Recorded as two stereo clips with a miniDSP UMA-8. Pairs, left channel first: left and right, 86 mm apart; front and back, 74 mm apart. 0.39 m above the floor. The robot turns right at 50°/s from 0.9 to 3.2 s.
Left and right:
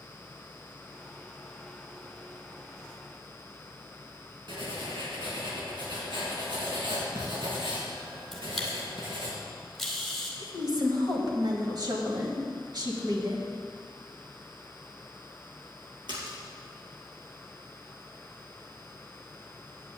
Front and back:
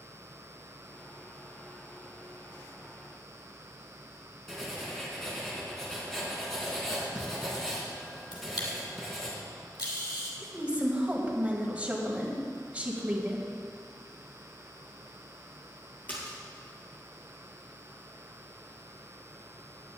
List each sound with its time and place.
4.5 s writing: 85° right, 3.5 m
8.3 s a camera shutter: 5° left, 2.5 m
10.4 s a woman speaking: 110° right, 2.5 m
16.1 s a splash: 65° right, 3 m